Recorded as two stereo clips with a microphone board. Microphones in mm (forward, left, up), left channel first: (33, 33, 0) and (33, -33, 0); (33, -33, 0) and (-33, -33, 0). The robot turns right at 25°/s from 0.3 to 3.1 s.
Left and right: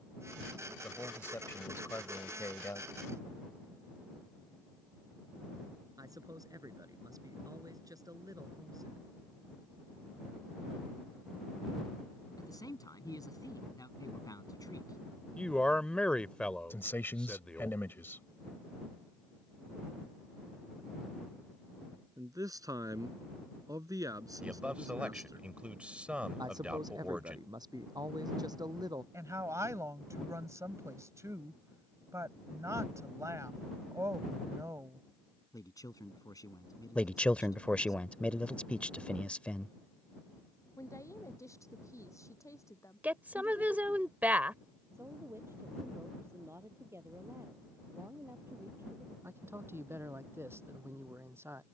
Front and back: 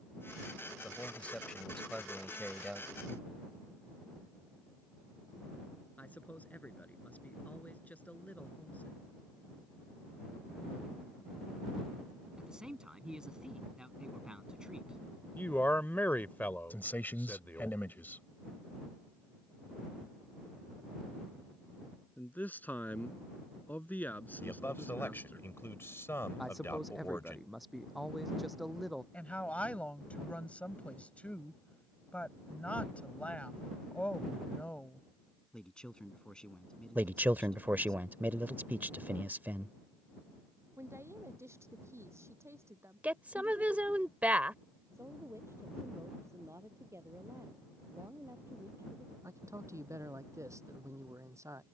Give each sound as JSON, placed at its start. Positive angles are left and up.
{"t": 0.8, "sound": "a man speaking", "azimuth_deg": 50}
{"t": 6.0, "sound": "a man speaking", "azimuth_deg": -70}
{"t": 12.4, "sound": "a man speaking", "azimuth_deg": 100}
{"t": 15.4, "sound": "a man speaking", "azimuth_deg": 30}
{"t": 16.7, "sound": "a man speaking", "azimuth_deg": 45}
{"t": 22.2, "sound": "a man speaking", "azimuth_deg": -65}
{"t": 24.4, "sound": "a man speaking", "azimuth_deg": -25}
{"t": 26.4, "sound": "a man speaking", "azimuth_deg": -95}
{"t": 29.1, "sound": "a woman speaking", "azimuth_deg": -65}
{"t": 35.5, "sound": "a man speaking", "azimuth_deg": 75}
{"t": 37.0, "sound": "a man speaking", "azimuth_deg": 145}
{"t": 40.8, "sound": "a woman speaking", "azimuth_deg": 130}
{"t": 43.0, "sound": "a woman speaking", "azimuth_deg": -130}
{"t": 44.9, "sound": "a woman speaking", "azimuth_deg": -135}
{"t": 49.2, "sound": "a man speaking", "azimuth_deg": -140}